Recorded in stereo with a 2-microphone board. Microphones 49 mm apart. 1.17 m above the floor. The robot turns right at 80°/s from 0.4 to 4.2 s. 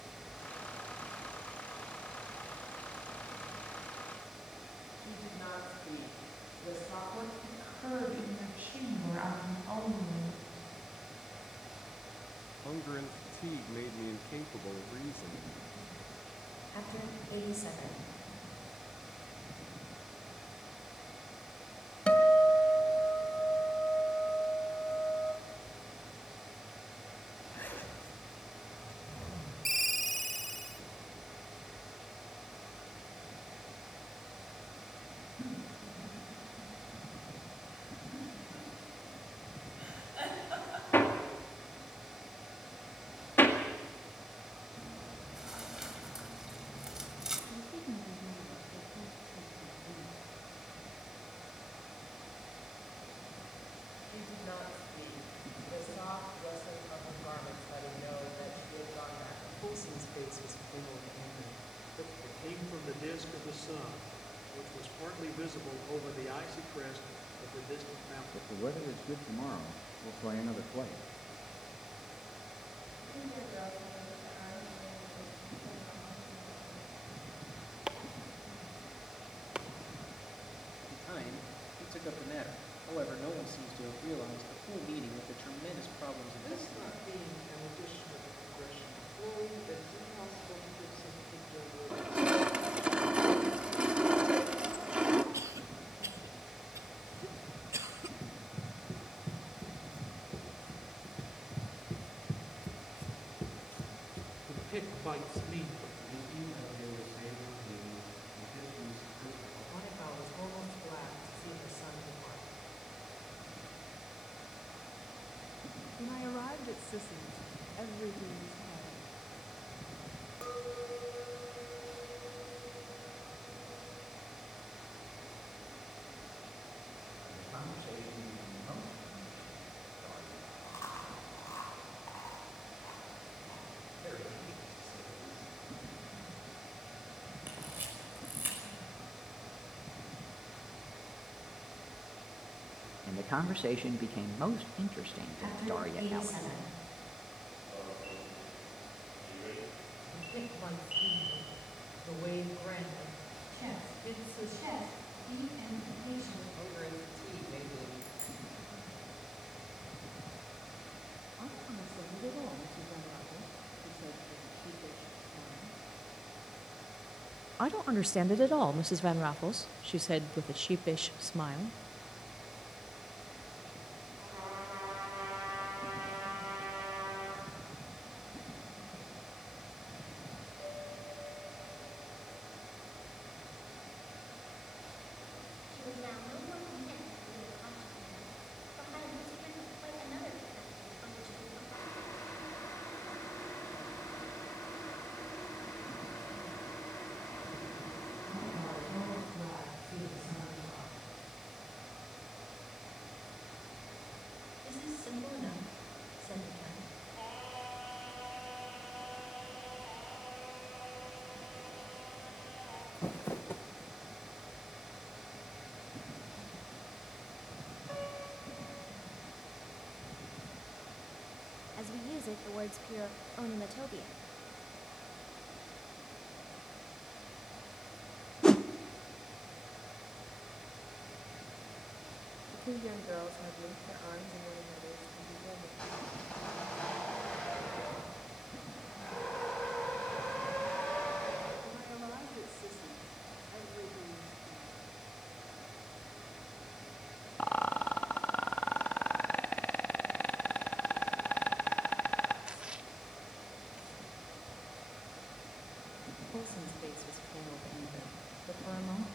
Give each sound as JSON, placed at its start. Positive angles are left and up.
{"t": 5.0, "sound": "a woman speaking", "side_deg": 75, "distance_m": 9.0}
{"t": 7.1, "sound": "a woman speaking", "side_deg": -40, "distance_m": 6.5}
{"t": 12.6, "sound": "a man speaking", "side_deg": 50, "distance_m": 1.0}
{"t": 16.7, "sound": "a woman speaking", "side_deg": 85, "distance_m": 4.5}
{"t": 22.1, "sound": "a guitar", "side_deg": 20, "distance_m": 1.8}
{"t": 27.5, "sound": "a zipper", "side_deg": 45, "distance_m": 2.5}
{"t": 29.6, "sound": "a ringtone", "side_deg": 5, "distance_m": 1.0}
{"t": 35.4, "sound": "a giggle", "side_deg": -35, "distance_m": 6.0}
{"t": 40.9, "sound": "hammering", "side_deg": 50, "distance_m": 2.0}
{"t": 44.8, "sound": "chewing", "side_deg": -10, "distance_m": 2.0}
{"t": 47.5, "sound": "a woman speaking", "side_deg": -20, "distance_m": 2.0}
{"t": 54.1, "sound": "a woman speaking", "side_deg": 60, "distance_m": 4.5}
{"t": 59.6, "sound": "a woman speaking", "side_deg": 70, "distance_m": 3.0}
{"t": 62.2, "sound": "a man speaking", "side_deg": -5, "distance_m": 3.5}
{"t": 68.3, "sound": "a man speaking", "side_deg": 65, "distance_m": 1.2}
{"t": 73.0, "sound": "a woman speaking", "side_deg": -90, "distance_m": 6.0}
{"t": 77.9, "sound": "chopping", "side_deg": -20, "distance_m": 1.1}
{"t": 80.8, "sound": "a man speaking", "side_deg": 25, "distance_m": 2.5}
{"t": 86.4, "sound": "a woman speaking", "side_deg": 25, "distance_m": 4.5}
{"t": 91.9, "sound": "crushing", "side_deg": -25, "distance_m": 1.1}
{"t": 95.3, "sound": "a cough", "side_deg": -85, "distance_m": 0.9}
{"t": 98.2, "sound": "running footsteps", "side_deg": -20, "distance_m": 1.9}
{"t": 101.2, "sound": "running footsteps", "side_deg": 20, "distance_m": 1.2}
{"t": 104.5, "sound": "a man speaking", "side_deg": -5, "distance_m": 3.0}
{"t": 106.0, "sound": "a man speaking", "side_deg": -35, "distance_m": 7.5}
{"t": 109.7, "sound": "a man speaking", "side_deg": 75, "distance_m": 4.5}
{"t": 116.0, "sound": "a woman speaking", "side_deg": 65, "distance_m": 1.4}
{"t": 120.4, "sound": "a clink", "side_deg": 15, "distance_m": 0.9}
{"t": 127.2, "sound": "a man speaking", "side_deg": -75, "distance_m": 6.0}
{"t": 130.6, "sound": "chewing", "side_deg": 85, "distance_m": 6.0}
{"t": 134.0, "sound": "a man speaking", "side_deg": -10, "distance_m": 6.0}
{"t": 137.5, "sound": "a camera shutter", "side_deg": -45, "distance_m": 5.5}
{"t": 143.1, "sound": "a man speaking", "side_deg": -25, "distance_m": 1.1}
{"t": 145.4, "sound": "a woman speaking", "side_deg": -65, "distance_m": 8.5}
{"t": 147.7, "sound": "an alarm", "side_deg": -20, "distance_m": 8.5}
{"t": 150.1, "sound": "a man speaking", "side_deg": 50, "distance_m": 4.5}
{"t": 153.5, "sound": "a woman speaking", "side_deg": -85, "distance_m": 8.5}
{"t": 156.6, "sound": "a man speaking", "side_deg": 5, "distance_m": 5.0}
{"t": 158.0, "sound": "a bicycle bell", "side_deg": 80, "distance_m": 4.5}
{"t": 161.4, "sound": "a woman speaking", "side_deg": -65, "distance_m": 2.0}
{"t": 167.6, "sound": "a woman speaking", "side_deg": -10, "distance_m": 0.5}
{"t": 174.2, "sound": "a trumpet", "side_deg": -60, "distance_m": 6.0}
{"t": 180.6, "sound": "a bell", "side_deg": 55, "distance_m": 6.5}
{"t": 185.7, "sound": "a woman speaking", "side_deg": -10, "distance_m": 5.5}
{"t": 191.7, "sound": "boiling", "side_deg": 70, "distance_m": 4.0}
{"t": 198.3, "sound": "a man speaking", "side_deg": -65, "distance_m": 9.0}
{"t": 204.6, "sound": "a woman speaking", "side_deg": -15, "distance_m": 5.0}
{"t": 207.2, "sound": "singing", "side_deg": 15, "distance_m": 5.0}
{"t": 212.9, "sound": "crumpling", "side_deg": 50, "distance_m": 1.0}
{"t": 217.9, "sound": "a piano", "side_deg": -10, "distance_m": 3.5}
{"t": 221.8, "sound": "a woman speaking", "side_deg": 10, "distance_m": 1.0}
{"t": 228.4, "sound": "a whoosh", "side_deg": 15, "distance_m": 0.6}
{"t": 232.5, "sound": "a woman speaking", "side_deg": -65, "distance_m": 1.6}
{"t": 235.8, "sound": "sawing", "side_deg": 20, "distance_m": 8.0}
{"t": 241.6, "sound": "a woman speaking", "side_deg": -65, "distance_m": 2.5}
{"t": 247.4, "sound": "a rattle", "side_deg": 35, "distance_m": 0.9}
{"t": 252.5, "sound": "a splash", "side_deg": -20, "distance_m": 0.9}
{"t": 256.3, "sound": "a woman speaking", "side_deg": 30, "distance_m": 2.0}